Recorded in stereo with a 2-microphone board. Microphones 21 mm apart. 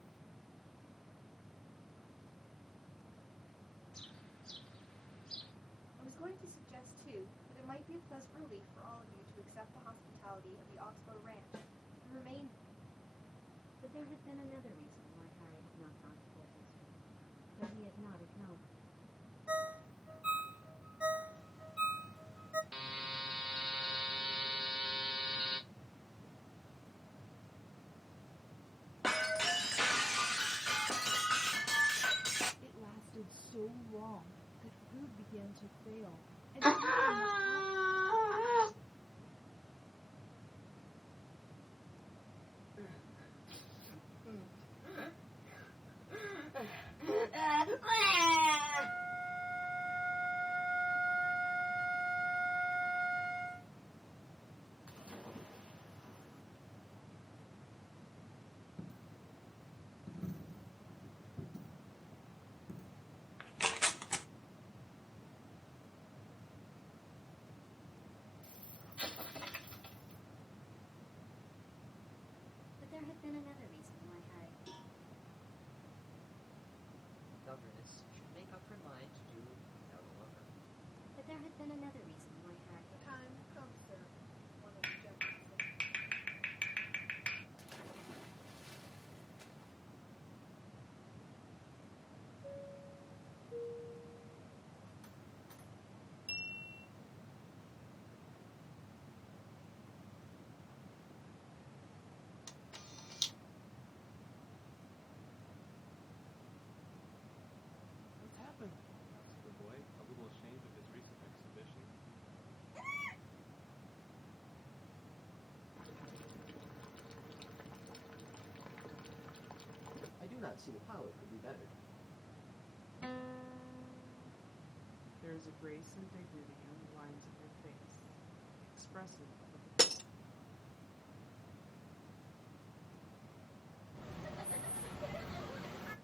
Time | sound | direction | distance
3.9 | a bird | 30° left (ahead or behind) | 1.1 m
6.0 | a woman speaking | 85° right | 3 m
11.5 | a snare drum | 15° right (ahead or behind) | 1.6 m
13.8 | a woman speaking | 55° right (ahead or behind) | 2.0 m
17.6 | a snare drum | 55° right (ahead or behind) | 1.8 m
19.5 | a ringtone | 75° right (ahead or behind) | 0.6 m
22.7 | a buzzer | 65° right (ahead or behind) | 1.4 m
29.0 | breaking glass | 30° left (ahead or behind) | 0.9 m
32.6 | a woman speaking | 50° left (ahead or behind) | 0.9 m
36.6 | a scream | 80° right | 3 m
42.8 | crying | 85° right | 3 m
48.7 | a flute | 30° right (ahead or behind) | 2.0 m
54.9 | a splash | 75° right (ahead or behind) | 1.5 m
58.8 | a dropped coin | 10° left (ahead or behind) | 1.2 m
63.4 | tearing paper | 15° left (ahead or behind) | 0.7 m
68.4 | an explosion | 90° right | 3 m
72.8 | a woman speaking | 15° right (ahead or behind) | 2.5 m
74.7 | a cowbell | 20° right (ahead or behind) | 2 m
77.3 | a man speaking | 70° right (ahead or behind) | 2.5 m
81.2 | a woman speaking | 20° right (ahead or behind) | 2.5 m
82.9 | a woman speaking | 80° right | 3 m
84.8 | a clap | 75° left (ahead or behind) | 0.9 m
87.6 | a splash | 15° left (ahead or behind) | 1.2 m
92.4 | a chime | 35° left (ahead or behind) | 1.4 m
96.3 | a clink | 75° right (ahead or behind) | 0.7 m
102.5 | a camera shutter | 40° left (ahead or behind) | 1.4 m
108.2 | a man speaking | 80° left | 1.1 m
112.7 | a baby crying | 20° right (ahead or behind) | 1.5 m
115.8 | boiling | 60° left (ahead or behind) | 1.0 m
120.2 | a man speaking | 45° right (ahead or behind) | 1.6 m
123.0 | a guitar | 60° right (ahead or behind) | 0.6 m
125.2 | a woman speaking | 45° right (ahead or behind) | 1.5 m
129.8 | breaking glass | 40° left (ahead or behind) | 0.6 m
133.9 | laughter | 35° left (ahead or behind) | 0.8 m